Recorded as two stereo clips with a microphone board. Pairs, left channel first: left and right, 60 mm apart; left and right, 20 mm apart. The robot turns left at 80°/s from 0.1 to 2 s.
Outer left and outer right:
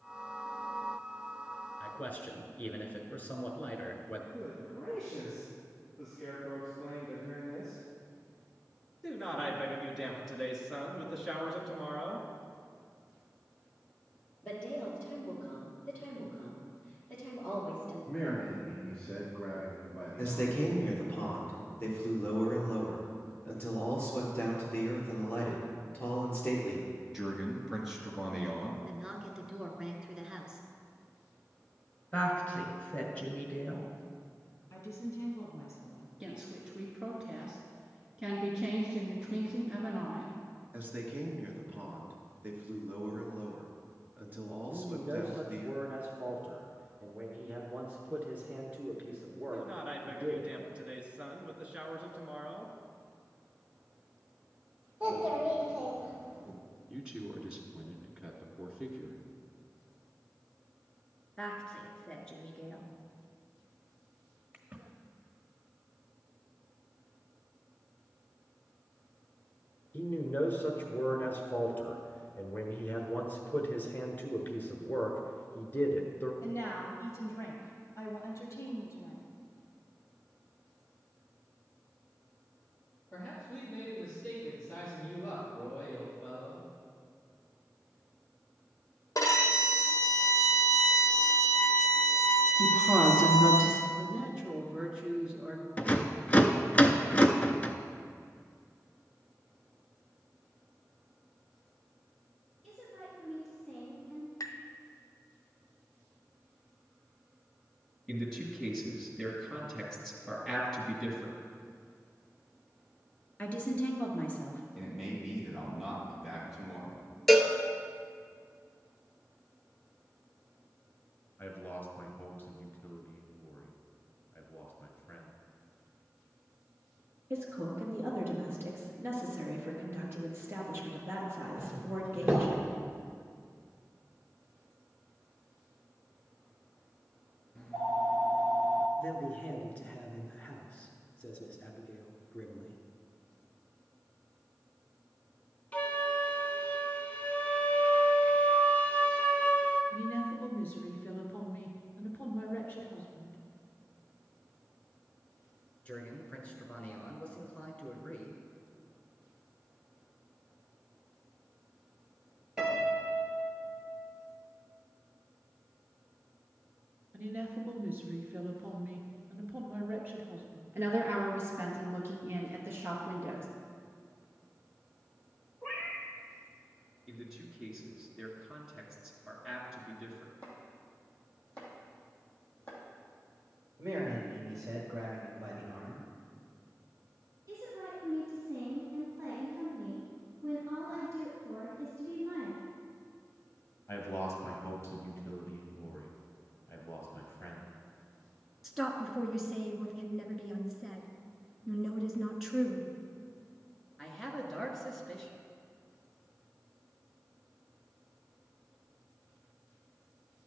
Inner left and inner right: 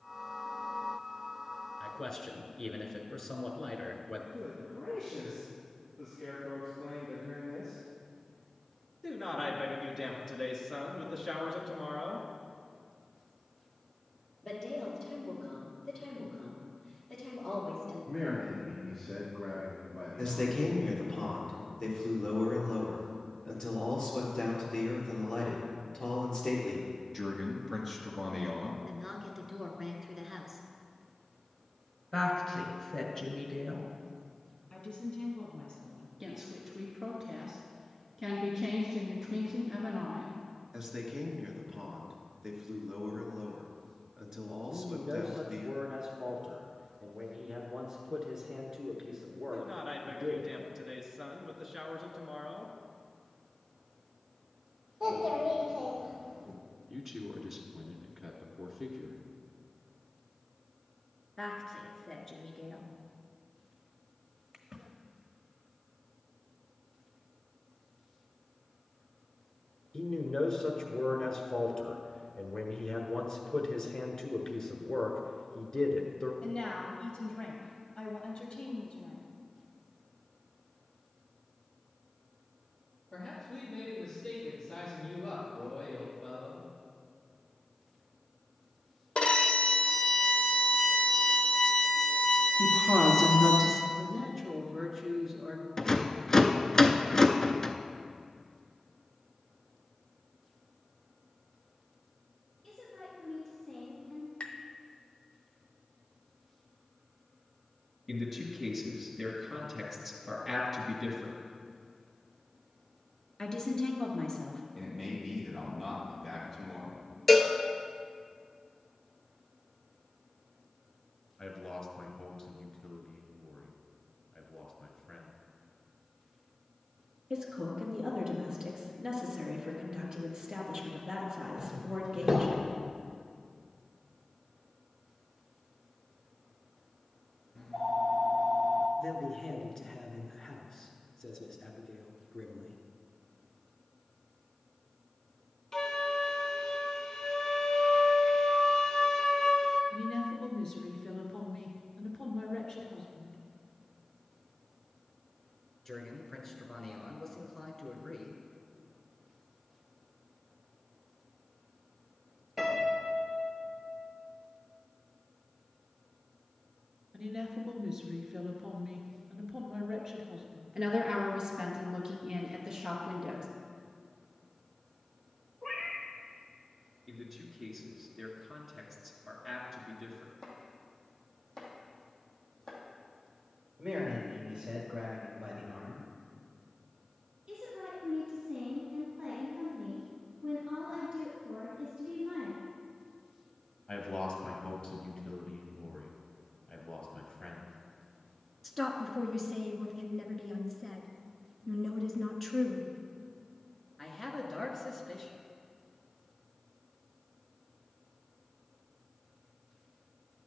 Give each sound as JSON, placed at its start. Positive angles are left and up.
{"t": 1.8, "sound": "a man speaking", "side_deg": 25, "distance_m": 1.1}
{"t": 4.3, "sound": "a man speaking", "side_deg": 5, "distance_m": 2.5}
{"t": 9.0, "sound": "a man speaking", "side_deg": 0, "distance_m": 1.8}
{"t": 14.4, "sound": "a woman speaking", "side_deg": 20, "distance_m": 3.5}
{"t": 18.1, "sound": "a man speaking", "side_deg": 15, "distance_m": 2.0}
{"t": 20.2, "sound": "a man speaking", "side_deg": 25, "distance_m": 2.5}
{"t": 27.1, "sound": "a man speaking", "side_deg": -5, "distance_m": 1.7}
{"t": 28.9, "sound": "a woman speaking", "side_deg": -10, "distance_m": 1.1}
{"t": 32.1, "sound": "a woman speaking", "side_deg": 20, "distance_m": 1.6}
{"t": 34.7, "sound": "a woman speaking", "side_deg": 50, "distance_m": 3.0}
{"t": 36.2, "sound": "a woman speaking", "side_deg": -15, "distance_m": 1.3}
{"t": 40.7, "sound": "a man speaking", "side_deg": -30, "distance_m": 1.5}
{"t": 44.7, "sound": "a man speaking", "side_deg": -25, "distance_m": 1.2}
{"t": 49.5, "sound": "a man speaking", "side_deg": -20, "distance_m": 1.2}
{"t": 55.0, "sound": "a child speaking", "side_deg": -20, "distance_m": 3.0}
{"t": 56.9, "sound": "a man speaking", "side_deg": -15, "distance_m": 1.1}
{"t": 61.4, "sound": "a woman speaking", "side_deg": 15, "distance_m": 1.2}
{"t": 64.5, "sound": "a splash", "side_deg": -30, "distance_m": 1.2}
{"t": 69.9, "sound": "a man speaking", "side_deg": 30, "distance_m": 1.2}
{"t": 76.4, "sound": "a woman speaking", "side_deg": 50, "distance_m": 2.5}
{"t": 83.1, "sound": "a man speaking", "side_deg": 15, "distance_m": 3.0}
{"t": 89.2, "sound": "a violin", "side_deg": 65, "distance_m": 1.2}
{"t": 92.6, "sound": "a woman speaking", "side_deg": -10, "distance_m": 1.5}
{"t": 94.0, "sound": "a man speaking", "side_deg": -10, "distance_m": 1.5}
{"t": 95.8, "sound": "a rattle", "side_deg": 25, "distance_m": 0.5}
{"t": 102.6, "sound": "a woman speaking", "side_deg": 0, "distance_m": 3.0}
{"t": 104.4, "sound": "tapping", "side_deg": 75, "distance_m": 0.7}
{"t": 108.1, "sound": "a man speaking", "side_deg": -5, "distance_m": 1.7}
{"t": 113.4, "sound": "a woman speaking", "side_deg": 25, "distance_m": 1.6}
{"t": 114.8, "sound": "a man speaking", "side_deg": -5, "distance_m": 3.5}
{"t": 117.3, "sound": "a cowbell", "side_deg": 0, "distance_m": 0.8}
{"t": 121.4, "sound": "a man speaking", "side_deg": 30, "distance_m": 1.3}
{"t": 127.3, "sound": "a woman speaking", "side_deg": -40, "distance_m": 2.0}
{"t": 131.6, "sound": "a doorbell", "side_deg": -35, "distance_m": 1.9}
{"t": 137.6, "sound": "a phone ringing", "side_deg": 10, "distance_m": 1.1}
{"t": 139.0, "sound": "a man speaking", "side_deg": 20, "distance_m": 1.2}
{"t": 145.7, "sound": "a flute", "side_deg": 25, "distance_m": 0.8}
{"t": 149.9, "sound": "a woman speaking", "side_deg": 30, "distance_m": 1.6}
{"t": 155.8, "sound": "a man speaking", "side_deg": 20, "distance_m": 1.3}
{"t": 162.6, "sound": "a piano", "side_deg": -10, "distance_m": 2.5}
{"t": 167.1, "sound": "a woman speaking", "side_deg": -35, "distance_m": 1.3}
{"t": 170.8, "sound": "a woman speaking", "side_deg": -40, "distance_m": 1.7}
{"t": 175.6, "sound": "a cat meowing", "side_deg": 5, "distance_m": 1.7}
{"t": 177.1, "sound": "a man speaking", "side_deg": -5, "distance_m": 1.7}
{"t": 180.4, "sound": "chopping", "side_deg": 20, "distance_m": 2.5}
{"t": 183.8, "sound": "a man speaking", "side_deg": -50, "distance_m": 2.5}
{"t": 187.5, "sound": "a woman speaking", "side_deg": -60, "distance_m": 3.0}
{"t": 193.9, "sound": "a man speaking", "side_deg": 45, "distance_m": 2.0}
{"t": 198.6, "sound": "a woman speaking", "side_deg": -5, "distance_m": 1.1}
{"t": 204.0, "sound": "a man speaking", "side_deg": 5, "distance_m": 1.3}